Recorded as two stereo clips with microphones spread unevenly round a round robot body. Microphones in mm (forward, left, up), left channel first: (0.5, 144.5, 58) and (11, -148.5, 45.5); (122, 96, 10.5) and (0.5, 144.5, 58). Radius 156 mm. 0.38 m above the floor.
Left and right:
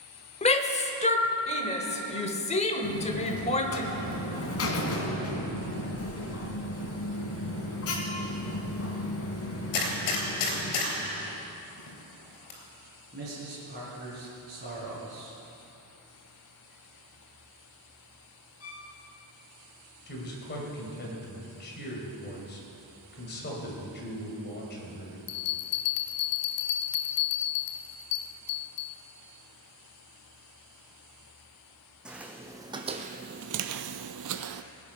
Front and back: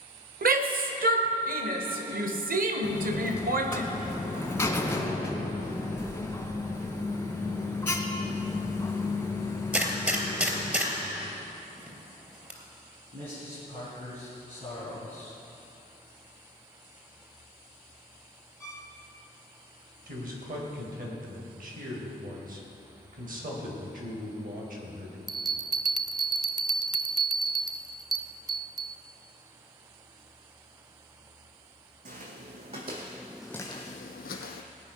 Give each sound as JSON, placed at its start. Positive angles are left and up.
{"t": 0.4, "sound": "a shout", "azimuth_deg": 160, "distance_m": 1.3}
{"t": 2.8, "sound": "a buzzer", "azimuth_deg": 50, "distance_m": 2.0}
{"t": 9.7, "sound": "a gunshot", "azimuth_deg": 80, "distance_m": 3.0}
{"t": 13.1, "sound": "a man speaking", "azimuth_deg": -150, "distance_m": 4.5}
{"t": 18.6, "sound": "a violin", "azimuth_deg": 45, "distance_m": 1.5}
{"t": 20.1, "sound": "a man speaking", "azimuth_deg": 145, "distance_m": 3.0}
{"t": 25.3, "sound": "a bell", "azimuth_deg": 75, "distance_m": 0.8}
{"t": 32.0, "sound": "footsteps", "azimuth_deg": -175, "distance_m": 1.2}